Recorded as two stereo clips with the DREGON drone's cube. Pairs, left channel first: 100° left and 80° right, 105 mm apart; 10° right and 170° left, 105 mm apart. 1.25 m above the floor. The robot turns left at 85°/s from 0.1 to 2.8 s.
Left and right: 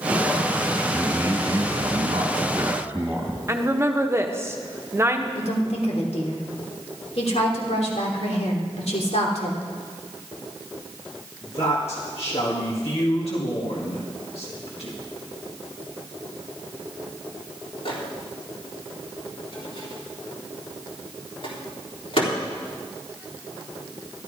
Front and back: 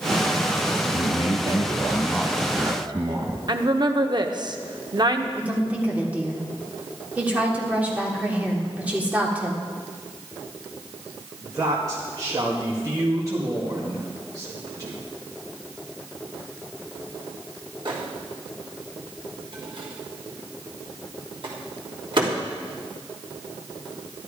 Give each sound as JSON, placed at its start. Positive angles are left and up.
{"t": 0.9, "sound": "a man speaking", "azimuth_deg": 10, "distance_m": 2.0}
{"t": 3.5, "sound": "a woman speaking", "azimuth_deg": -145, "distance_m": 1.1}
{"t": 5.3, "sound": "a woman speaking", "azimuth_deg": 95, "distance_m": 3.0}
{"t": 11.4, "sound": "a woman speaking", "azimuth_deg": 115, "distance_m": 2.0}
{"t": 17.9, "sound": "a microwave", "azimuth_deg": 130, "distance_m": 3.0}